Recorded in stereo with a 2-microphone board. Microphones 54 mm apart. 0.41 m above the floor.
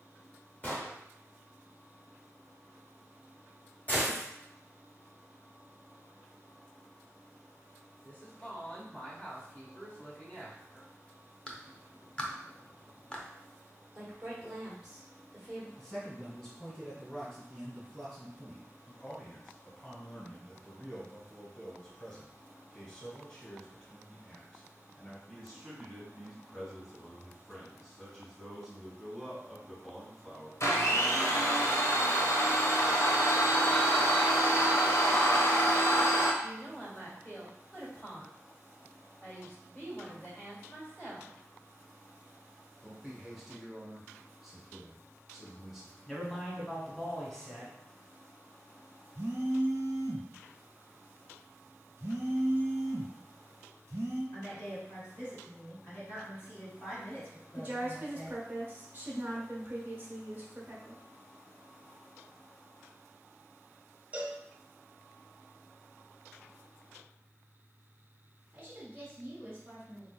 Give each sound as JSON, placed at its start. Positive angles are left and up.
{"t": 0.6, "sound": "an explosion", "side_deg": 30, "distance_m": 1.3}
{"t": 3.9, "sound": "a gunshot", "side_deg": 30, "distance_m": 1.4}
{"t": 8.0, "sound": "a woman speaking", "side_deg": 30, "distance_m": 1.4}
{"t": 11.5, "sound": "a clap", "side_deg": 20, "distance_m": 0.5}
{"t": 13.9, "sound": "a woman speaking", "side_deg": -5, "distance_m": 1.4}
{"t": 15.8, "sound": "a man speaking", "side_deg": 15, "distance_m": 1.8}
{"t": 18.9, "sound": "a man speaking", "side_deg": 20, "distance_m": 1.5}
{"t": 25.3, "sound": "a man speaking", "side_deg": 10, "distance_m": 1.5}
{"t": 30.6, "sound": "a blender", "side_deg": 65, "distance_m": 0.5}
{"t": 36.4, "sound": "a woman speaking", "side_deg": 30, "distance_m": 1.6}
{"t": 42.8, "sound": "a man speaking", "side_deg": -5, "distance_m": 0.9}
{"t": 46.1, "sound": "a man speaking", "side_deg": 10, "distance_m": 1.2}
{"t": 49.1, "sound": "a phone buzzing", "side_deg": -50, "distance_m": 1.0}
{"t": 54.3, "sound": "a woman speaking", "side_deg": 45, "distance_m": 1.9}
{"t": 57.5, "sound": "a woman speaking", "side_deg": -35, "distance_m": 0.9}
{"t": 64.1, "sound": "a cowbell", "side_deg": -25, "distance_m": 0.6}
{"t": 68.5, "sound": "a woman speaking", "side_deg": -20, "distance_m": 1.4}